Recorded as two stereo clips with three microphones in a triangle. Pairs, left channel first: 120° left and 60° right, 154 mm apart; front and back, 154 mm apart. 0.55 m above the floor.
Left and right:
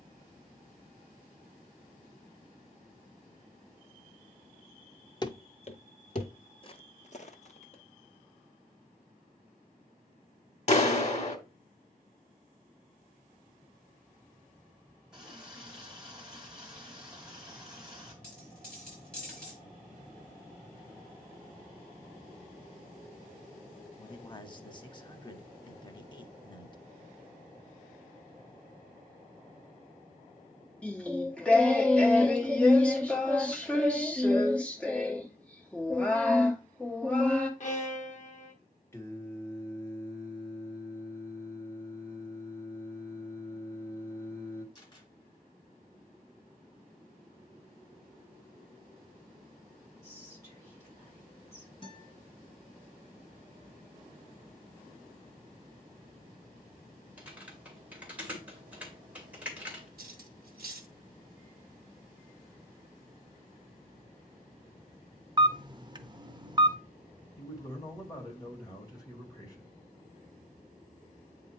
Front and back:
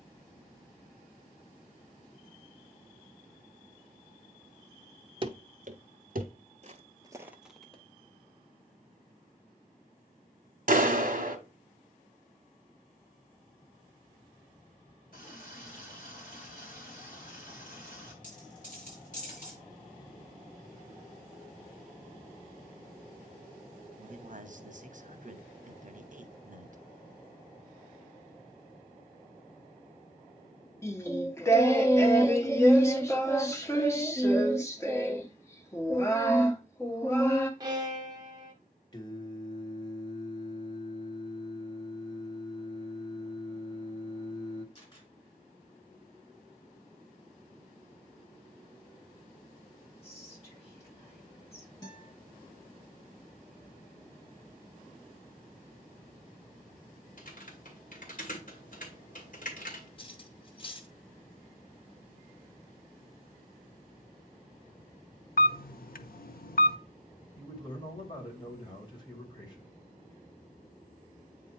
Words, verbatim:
William has the six hundred thirty-eight note. I det är Jespers födelsedag. Hurra, hurra. He would learn all about it, no doubt, if he were patient.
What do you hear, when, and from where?
5.2 s running footsteps: 160° left, 0.6 m
6.6 s footsteps: 165° left, 0.7 m; by 7.8 s 80° left, 1.1 m
10.7 s a clap: 160° left, 1.2 m
15.1 s a running tap: 25° left, 2.5 m
18.2 s a dropped coin: 35° left, 4.5 m
24.0 s a man speaking: 175° left, 1.0 m
30.8 s singing: 50° left, 1.1 m
37.6 s a violin: 120° left, 1.6 m
38.9 s singing: 55° left, 1.2 m
44.8 s a camera shutter: 55° left, 5 m
50.0 s whispering: 45° left, 5 m
51.8 s a guitar: 60° left, 4.5 m
57.2 s typing on a keyboard: 20° left, 2 m
60.0 s cutlery clinking: 55° right, 1.2 m
65.4 s a camera shutter: 5° right, 0.6 m
67.4 s a man speaking: 55° left, 2.5 m